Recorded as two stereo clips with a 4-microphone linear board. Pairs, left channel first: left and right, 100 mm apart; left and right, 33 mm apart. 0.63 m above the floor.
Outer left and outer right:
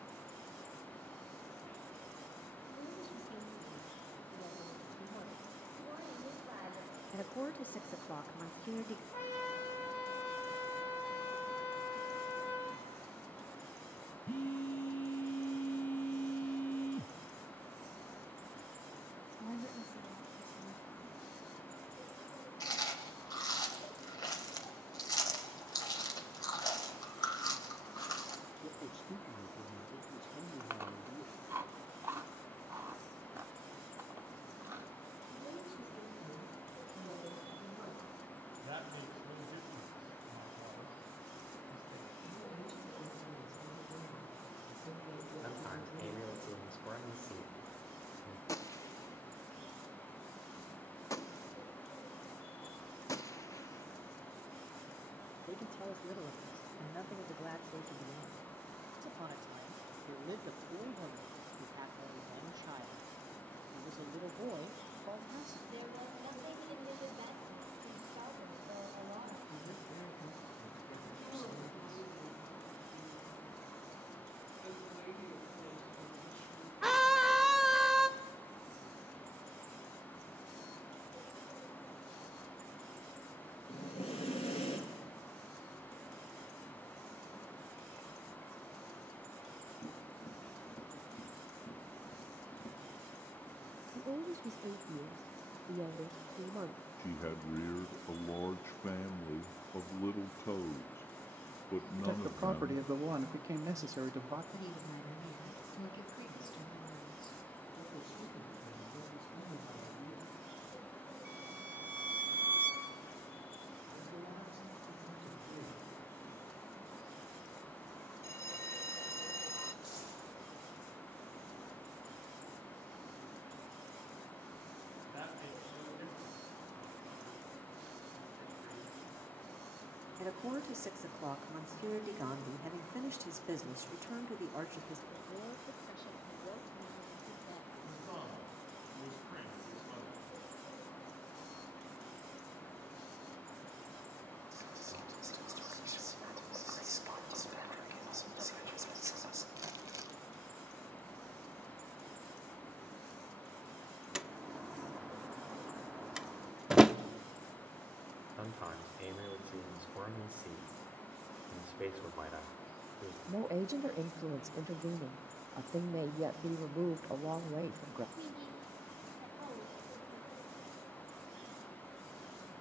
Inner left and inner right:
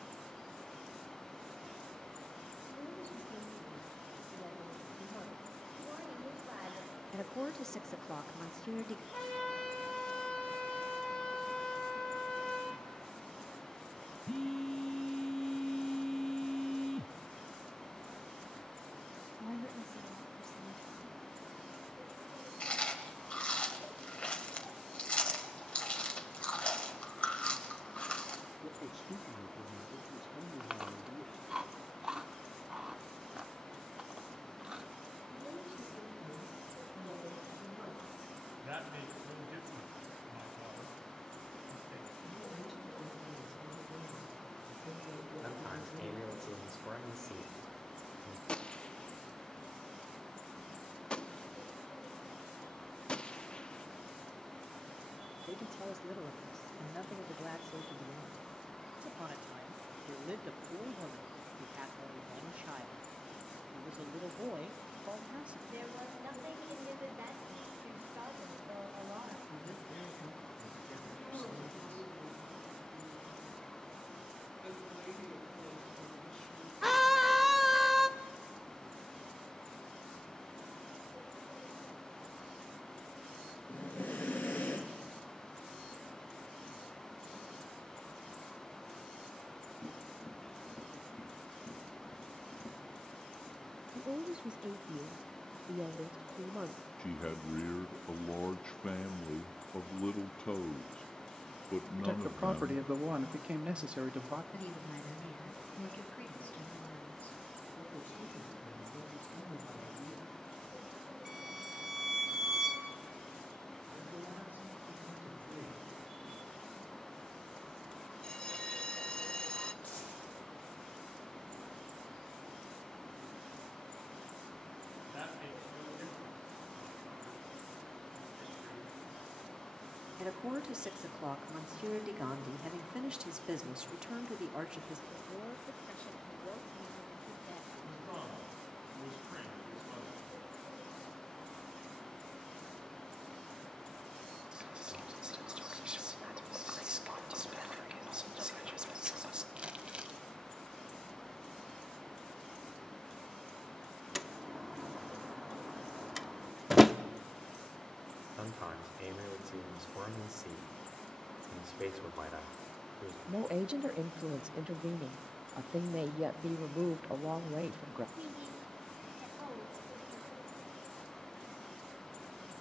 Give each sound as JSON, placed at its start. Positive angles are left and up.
{"t": 2.7, "sound": "a woman speaking", "side_deg": 75, "distance_m": 4.0}
{"t": 5.8, "sound": "a woman speaking", "side_deg": -25, "distance_m": 3.5}
{"t": 7.1, "sound": "a woman speaking", "side_deg": 15, "distance_m": 0.7}
{"t": 9.1, "sound": "a trumpet", "side_deg": 20, "distance_m": 8.0}
{"t": 14.3, "sound": "a phone buzzing", "side_deg": 20, "distance_m": 1.0}
{"t": 19.4, "sound": "a woman speaking", "side_deg": 20, "distance_m": 0.9}
{"t": 22.6, "sound": "chewing", "side_deg": 40, "distance_m": 2.0}
{"t": 28.6, "sound": "a man speaking", "side_deg": 5, "distance_m": 0.9}
{"t": 30.6, "sound": "chewing", "side_deg": -25, "distance_m": 0.9}
{"t": 35.3, "sound": "a woman speaking", "side_deg": -15, "distance_m": 6.5}
{"t": 38.6, "sound": "a woman speaking", "side_deg": -50, "distance_m": 3.5}
{"t": 42.2, "sound": "a woman speaking", "side_deg": 5, "distance_m": 7.5}
{"t": 45.4, "sound": "a man speaking", "side_deg": 10, "distance_m": 2.5}
{"t": 48.5, "sound": "a gunshot", "side_deg": 30, "distance_m": 0.5}
{"t": 55.5, "sound": "a man speaking", "side_deg": 10, "distance_m": 1.1}
{"t": 59.0, "sound": "a man speaking", "side_deg": -40, "distance_m": 0.9}
{"t": 65.7, "sound": "a woman speaking", "side_deg": -70, "distance_m": 3.0}
{"t": 69.5, "sound": "a man speaking", "side_deg": 45, "distance_m": 4.5}
{"t": 71.0, "sound": "a woman speaking", "side_deg": 15, "distance_m": 6.0}
{"t": 76.8, "sound": "a scream", "side_deg": -5, "distance_m": 1.5}
{"t": 83.7, "sound": "breathing", "side_deg": 85, "distance_m": 3.5}
{"t": 89.8, "sound": "tapping", "side_deg": 50, "distance_m": 5.0}
{"t": 94.0, "sound": "a woman speaking", "side_deg": -30, "distance_m": 0.6}
{"t": 97.0, "sound": "a man speaking", "side_deg": 25, "distance_m": 0.6}
{"t": 102.0, "sound": "a man speaking", "side_deg": -35, "distance_m": 0.8}
{"t": 104.5, "sound": "a woman speaking", "side_deg": 50, "distance_m": 4.0}
{"t": 107.8, "sound": "a man speaking", "side_deg": 45, "distance_m": 7.5}
{"t": 111.2, "sound": "a violin", "side_deg": -20, "distance_m": 2.5}
{"t": 113.9, "sound": "a man speaking", "side_deg": -65, "distance_m": 9.0}
{"t": 118.2, "sound": "a bell", "side_deg": 25, "distance_m": 0.5}
{"t": 119.8, "sound": "a dropped coin", "side_deg": 40, "distance_m": 10.0}
{"t": 125.1, "sound": "a woman speaking", "side_deg": -25, "distance_m": 4.0}
{"t": 130.2, "sound": "a woman speaking", "side_deg": -25, "distance_m": 1.4}
{"t": 135.1, "sound": "a woman speaking", "side_deg": 40, "distance_m": 0.7}
{"t": 137.7, "sound": "a man speaking", "side_deg": -10, "distance_m": 6.0}
{"t": 144.5, "sound": "whispering", "side_deg": -30, "distance_m": 1.2}
{"t": 149.6, "sound": "crumpling", "side_deg": -30, "distance_m": 1.2}
{"t": 154.2, "sound": "a door slam", "side_deg": -5, "distance_m": 0.6}
{"t": 158.4, "sound": "a man speaking", "side_deg": -15, "distance_m": 2.0}
{"t": 163.3, "sound": "a woman speaking", "side_deg": -30, "distance_m": 0.6}
{"t": 168.2, "sound": "a woman speaking", "side_deg": -55, "distance_m": 1.8}